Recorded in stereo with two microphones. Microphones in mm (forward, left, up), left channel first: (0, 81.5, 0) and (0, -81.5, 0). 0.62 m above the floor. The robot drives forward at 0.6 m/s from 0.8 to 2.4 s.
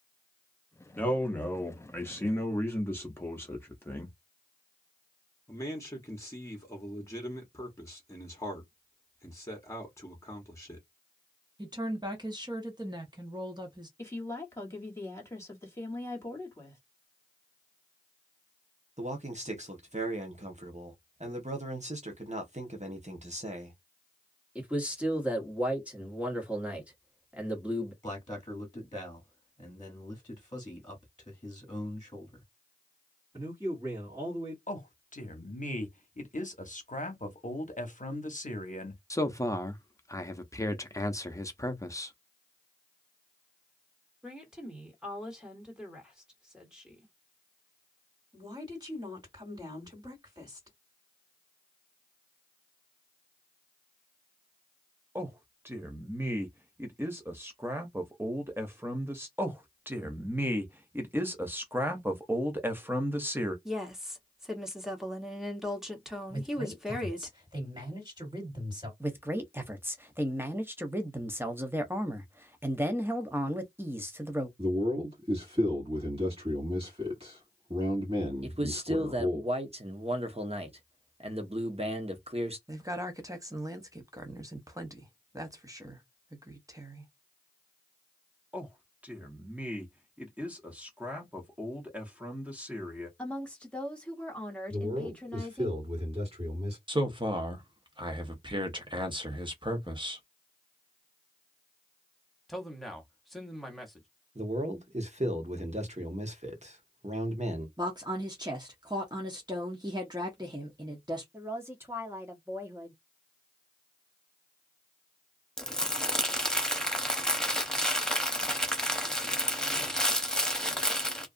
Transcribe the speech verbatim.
No, no, I see no reason to suppose such a thing. A man should conceive of a legitimate purpose in his heart and set out to accomplish it. He turned back his shirt at the neck and rolled up his... If you like, I'll give you the address of the family I boarded with. The walking sticks looked very uncomfortable, and the brother and sister could not think of anything to say. It was still that white and wonderful night, and the blue... Black Doctor looked at Belle, and then lifted Fuzzy up to his own shoulder. Pinocchio ran all the way... Oh, dear me, it is a scrap of old Ephraim the Syrian. So far, I have appeared to answer his purpose. Bring it to me, I'll attend to the rest, said she. Why did you not come down to breakfast? Oh, dear me, it is a scrap of old Ephraim the... Oh, dear me, it is a scrap of old Ephraim the Syrian. Yes, said Missus Evelyn in an indulgent tone. With he was very... Efforts, they managed to rid themselves... With great efforts, they managed to rid themselves of their armor, and then held on with ease to the rope. The world is filled with industrial misfits, round men... It was still that hole. White and wonderful night, and the blue band of clear... They've got architects and landscape gardeners in plenty, that's for sure, agreed Terry. Oh, dear me, it is a scrap of old Ephraim the Syrian. Amongst those who were honored in patronizing... The world is filled with industrial misfits. So far, I have appeared to answer his purpose. Tell them now. Send them my message. The world is filled with industrial misfits. Round men. Box on his chest, caught on a stone he had dragged to him in a dust... The rosy twilight of boyhood.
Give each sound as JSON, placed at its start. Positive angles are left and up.
{"t": 1.0, "sound": "a man speaking", "side_deg": 10, "distance_m": 0.9}
{"t": 5.5, "sound": "a man speaking", "side_deg": 20, "distance_m": 0.9}
{"t": 11.6, "sound": "a woman speaking", "side_deg": -25, "distance_m": 0.9}
{"t": 14.0, "sound": "a woman speaking", "side_deg": 15, "distance_m": 1.6}
{"t": 19.0, "sound": "a man speaking", "side_deg": -45, "distance_m": 0.8}
{"t": 24.6, "sound": "a man speaking", "side_deg": -10, "distance_m": 1.2}
{"t": 28.0, "sound": "a man speaking", "side_deg": 25, "distance_m": 1.2}
{"t": 33.3, "sound": "a man speaking", "side_deg": -20, "distance_m": 1.6}
{"t": 34.7, "sound": "a man speaking", "side_deg": 50, "distance_m": 0.8}
{"t": 39.1, "sound": "a man speaking", "side_deg": 20, "distance_m": 0.5}
{"t": 44.2, "sound": "a woman speaking", "side_deg": -5, "distance_m": 1.7}
{"t": 48.3, "sound": "a woman speaking", "side_deg": -25, "distance_m": 2.0}
{"t": 55.1, "sound": "a man speaking", "side_deg": -15, "distance_m": 0.6}
{"t": 59.4, "sound": "a man speaking", "side_deg": -15, "distance_m": 0.6}
{"t": 63.6, "sound": "a woman speaking", "side_deg": -5, "distance_m": 1.1}
{"t": 66.3, "sound": "a man speaking", "side_deg": -30, "distance_m": 2.5}
{"t": 69.0, "sound": "a man speaking", "side_deg": -15, "distance_m": 0.6}
{"t": 74.6, "sound": "a man speaking", "side_deg": -40, "distance_m": 1.4}
{"t": 78.4, "sound": "a man speaking", "side_deg": -40, "distance_m": 0.7}
{"t": 82.7, "sound": "a woman speaking", "side_deg": -20, "distance_m": 0.7}
{"t": 88.5, "sound": "a man speaking", "side_deg": -10, "distance_m": 1.1}
{"t": 93.2, "sound": "a woman speaking", "side_deg": 5, "distance_m": 1.1}
{"t": 94.7, "sound": "a man speaking", "side_deg": -40, "distance_m": 2.0}
{"t": 96.9, "sound": "a man speaking", "side_deg": -30, "distance_m": 0.8}
{"t": 102.5, "sound": "a man speaking", "side_deg": 0, "distance_m": 0.8}
{"t": 104.3, "sound": "a man speaking", "side_deg": -45, "distance_m": 0.9}
{"t": 107.8, "sound": "a woman speaking", "side_deg": -25, "distance_m": 0.7}
{"t": 111.3, "sound": "a woman speaking", "side_deg": -15, "distance_m": 1.0}
{"t": 115.6, "sound": "crumpling", "side_deg": 5, "distance_m": 0.7}